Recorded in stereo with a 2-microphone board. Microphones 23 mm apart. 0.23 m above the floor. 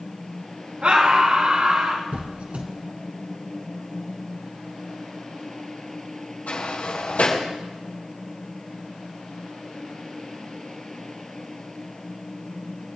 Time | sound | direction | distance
0.8 | a scream | 45° right (ahead or behind) | 3 m
2.1 | a squeak | 65° right (ahead or behind) | 1.7 m
6.5 | a sliding door | 75° left (ahead or behind) | 5.5 m